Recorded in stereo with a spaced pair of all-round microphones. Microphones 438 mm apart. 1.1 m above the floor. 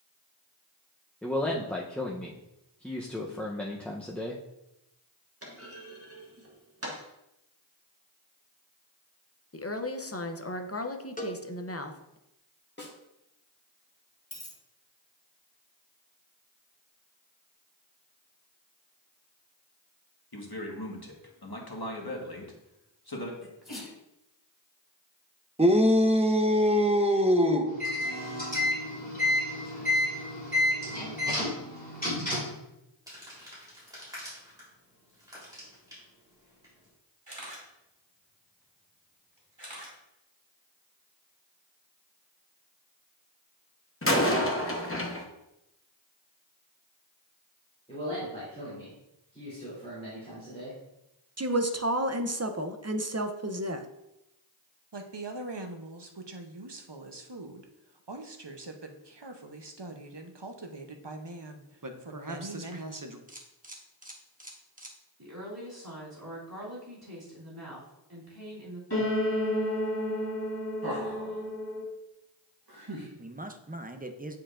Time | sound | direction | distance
1.2 | a man speaking | 5° left (ahead or behind) | 0.6 m
5.4 | a clunk | 30° right (ahead or behind) | 1.3 m
9.5 | a woman speaking | 30° left (ahead or behind) | 0.6 m
11.2 | a cowbell | 15° left (ahead or behind) | 0.9 m
12.8 | a snare drum | 25° left (ahead or behind) | 1.3 m
14.3 | a dropped coin | 45° left (ahead or behind) | 2 m
20.3 | a man speaking | 50° left (ahead or behind) | 1.4 m
23.4 | a sneeze | 55° left (ahead or behind) | 2.5 m
25.6 | a shout | 15° right (ahead or behind) | 0.8 m
27.7 | a microwave | 20° left (ahead or behind) | 2.5 m
33.1 | crumpling | 10° right (ahead or behind) | 3 m
37.3 | a camera shutter | 50° right (ahead or behind) | 2.5 m
44.0 | a door slam | 30° left (ahead or behind) | 0.9 m
47.9 | a man speaking | 15° left (ahead or behind) | 3 m
51.4 | a woman speaking | 35° right (ahead or behind) | 0.6 m
54.9 | a woman speaking | 60° right (ahead or behind) | 0.8 m
61.8 | a man speaking | 45° right (ahead or behind) | 0.7 m
63.3 | a camera shutter | 15° right (ahead or behind) | 1.0 m
65.2 | a woman speaking | 50° right (ahead or behind) | 2.5 m
68.9 | a piano | 30° left (ahead or behind) | 3.5 m
70.8 | laughter | 50° right (ahead or behind) | 1.3 m
73.2 | a man speaking | 20° right (ahead or behind) | 0.5 m